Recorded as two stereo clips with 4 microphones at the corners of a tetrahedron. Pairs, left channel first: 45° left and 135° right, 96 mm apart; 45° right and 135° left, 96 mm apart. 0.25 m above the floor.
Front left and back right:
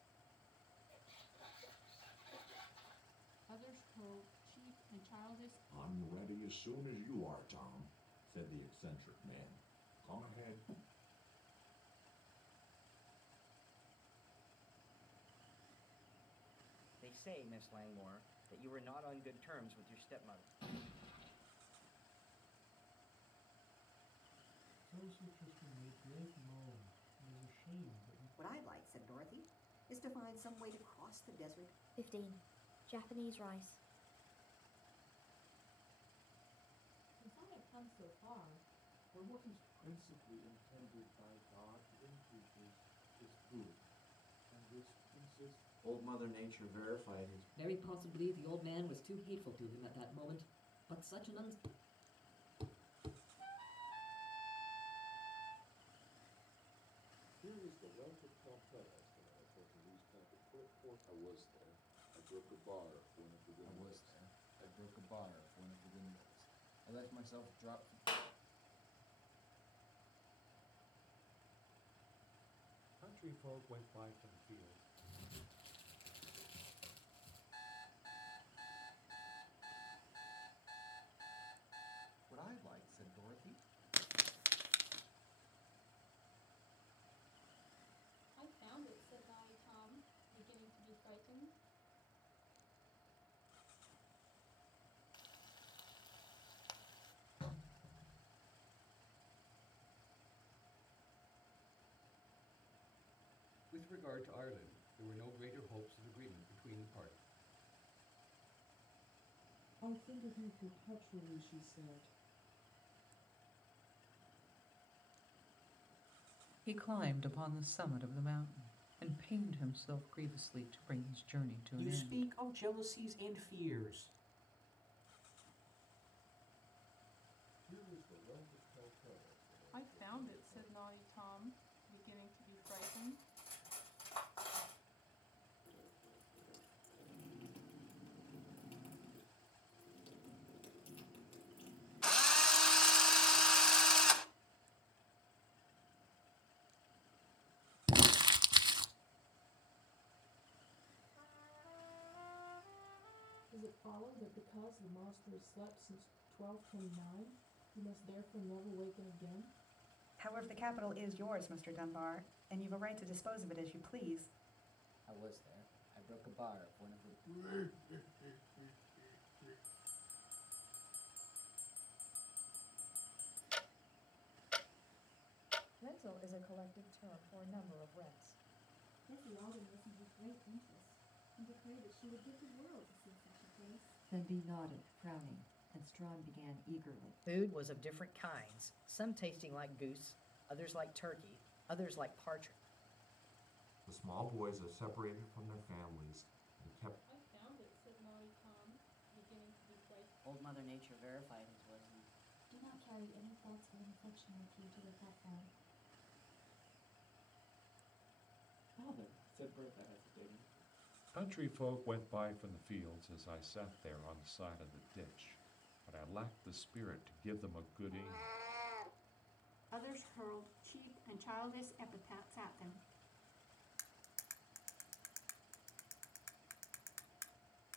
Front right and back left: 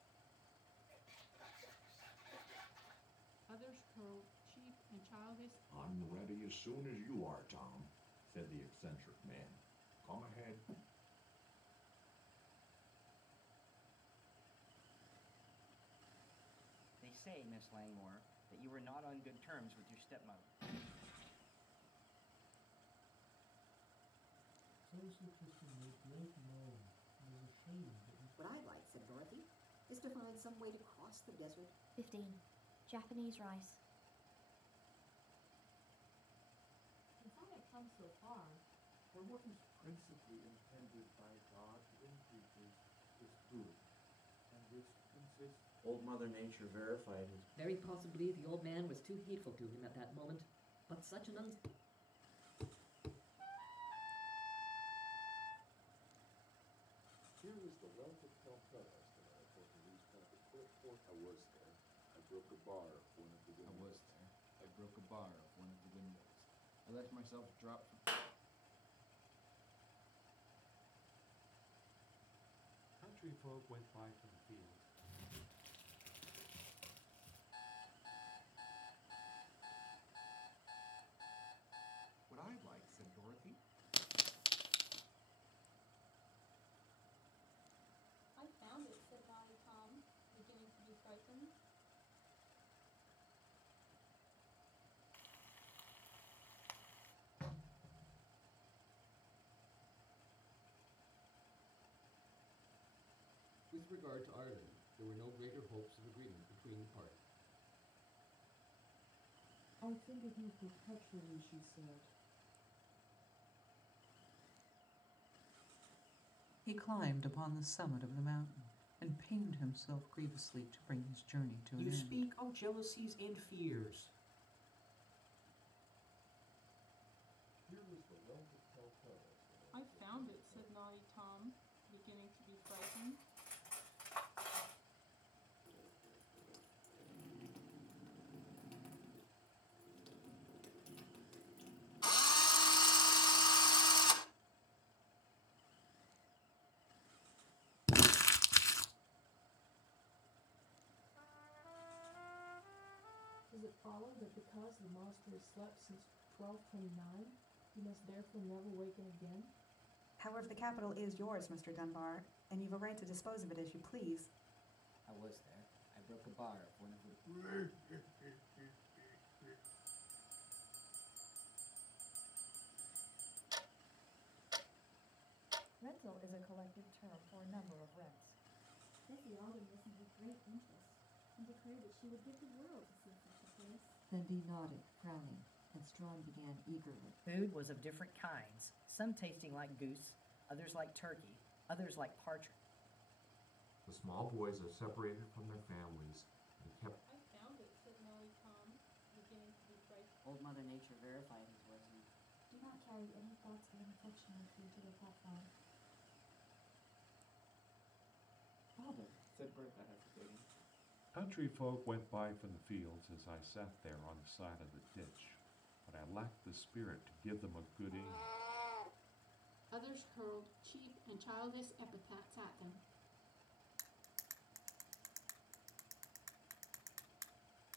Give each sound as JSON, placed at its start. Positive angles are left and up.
{"t": 0.9, "sound": "a squeak", "azimuth_deg": 40, "distance_m": 4.5}
{"t": 3.5, "sound": "a woman speaking", "azimuth_deg": 60, "distance_m": 2.5}
{"t": 5.7, "sound": "a man speaking", "azimuth_deg": 25, "distance_m": 4.5}
{"t": 10.7, "sound": "a thud", "azimuth_deg": 25, "distance_m": 7.5}
{"t": 17.0, "sound": "a man speaking", "azimuth_deg": 0, "distance_m": 1.0}
{"t": 20.6, "sound": "an explosion", "azimuth_deg": 15, "distance_m": 9.5}
{"t": 24.9, "sound": "a man speaking", "azimuth_deg": 120, "distance_m": 3.0}
{"t": 28.4, "sound": "a man speaking", "azimuth_deg": 95, "distance_m": 2.5}
{"t": 32.0, "sound": "a woman speaking", "azimuth_deg": 80, "distance_m": 1.0}
{"t": 37.2, "sound": "a woman speaking", "azimuth_deg": 40, "distance_m": 7.0}
{"t": 39.1, "sound": "a man speaking", "azimuth_deg": 20, "distance_m": 7.5}
{"t": 45.8, "sound": "a man speaking", "azimuth_deg": 65, "distance_m": 3.5}
{"t": 47.6, "sound": "a man speaking", "azimuth_deg": 35, "distance_m": 3.0}
{"t": 51.6, "sound": "a thud", "azimuth_deg": -120, "distance_m": 0.8}
{"t": 53.4, "sound": "a trumpet", "azimuth_deg": 35, "distance_m": 9.5}
{"t": 57.4, "sound": "a man speaking", "azimuth_deg": 35, "distance_m": 6.5}
{"t": 61.1, "sound": "a man speaking", "azimuth_deg": 20, "distance_m": 9.5}
{"t": 63.6, "sound": "a man speaking", "azimuth_deg": 65, "distance_m": 1.8}
{"t": 68.1, "sound": "a clap", "azimuth_deg": 65, "distance_m": 2.5}
{"t": 73.0, "sound": "a man speaking", "azimuth_deg": -100, "distance_m": 1.1}
{"t": 75.0, "sound": "a crack", "azimuth_deg": 30, "distance_m": 3.5}
{"t": 77.5, "sound": "an alarm clock", "azimuth_deg": -5, "distance_m": 1.8}
{"t": 82.3, "sound": "a man speaking", "azimuth_deg": 50, "distance_m": 2.0}
{"t": 83.9, "sound": "a pop", "azimuth_deg": -70, "distance_m": 0.9}
{"t": 88.4, "sound": "a woman speaking", "azimuth_deg": 10, "distance_m": 7.0}
{"t": 95.1, "sound": "frying", "azimuth_deg": 20, "distance_m": 0.7}
{"t": 97.4, "sound": "knocking", "azimuth_deg": 30, "distance_m": 3.5}
{"t": 103.7, "sound": "a man speaking", "azimuth_deg": 115, "distance_m": 1.4}
{"t": 109.8, "sound": "a woman speaking", "azimuth_deg": 30, "distance_m": 4.5}
{"t": 116.7, "sound": "a woman speaking", "azimuth_deg": -75, "distance_m": 1.1}
{"t": 121.8, "sound": "a man speaking", "azimuth_deg": -85, "distance_m": 2.0}
{"t": 127.7, "sound": "a man speaking", "azimuth_deg": 45, "distance_m": 6.0}
{"t": 129.7, "sound": "a woman speaking", "azimuth_deg": 95, "distance_m": 1.6}
{"t": 132.7, "sound": "cutlery clinking", "azimuth_deg": 35, "distance_m": 7.0}
{"t": 135.7, "sound": "dripping", "azimuth_deg": 40, "distance_m": 6.0}
{"t": 142.0, "sound": "a drill", "azimuth_deg": -35, "distance_m": 1.3}
{"t": 147.9, "sound": "crumpling", "azimuth_deg": -100, "distance_m": 0.7}
{"t": 151.2, "sound": "a trumpet", "azimuth_deg": 15, "distance_m": 9.0}
{"t": 153.5, "sound": "a woman speaking", "azimuth_deg": 40, "distance_m": 7.0}
{"t": 160.2, "sound": "a woman speaking", "azimuth_deg": -65, "distance_m": 1.6}
{"t": 165.1, "sound": "a man speaking", "azimuth_deg": -105, "distance_m": 1.6}
{"t": 167.2, "sound": "laughter", "azimuth_deg": 30, "distance_m": 9.0}
{"t": 169.6, "sound": "a bell", "azimuth_deg": -80, "distance_m": 0.9}
{"t": 173.5, "sound": "ticking", "azimuth_deg": 120, "distance_m": 0.5}
{"t": 175.8, "sound": "a woman speaking", "azimuth_deg": 15, "distance_m": 1.4}
{"t": 179.1, "sound": "a woman speaking", "azimuth_deg": 60, "distance_m": 3.0}
{"t": 184.1, "sound": "a woman speaking", "azimuth_deg": 155, "distance_m": 1.4}
{"t": 187.3, "sound": "a man speaking", "azimuth_deg": -10, "distance_m": 1.0}
{"t": 193.9, "sound": "a man speaking", "azimuth_deg": -90, "distance_m": 2.5}
{"t": 197.1, "sound": "a woman speaking", "azimuth_deg": 30, "distance_m": 7.0}
{"t": 200.2, "sound": "a man speaking", "azimuth_deg": -45, "distance_m": 1.6}
{"t": 202.5, "sound": "a woman speaking", "azimuth_deg": 10, "distance_m": 7.5}
{"t": 208.8, "sound": "a woman speaking", "azimuth_deg": 25, "distance_m": 7.0}
{"t": 211.1, "sound": "a man speaking", "azimuth_deg": -60, "distance_m": 1.1}
{"t": 217.9, "sound": "a cat meowing", "azimuth_deg": -80, "distance_m": 1.5}
{"t": 219.7, "sound": "a woman speaking", "azimuth_deg": 105, "distance_m": 2.0}
{"t": 223.8, "sound": "cutlery clinking", "azimuth_deg": 95, "distance_m": 1.1}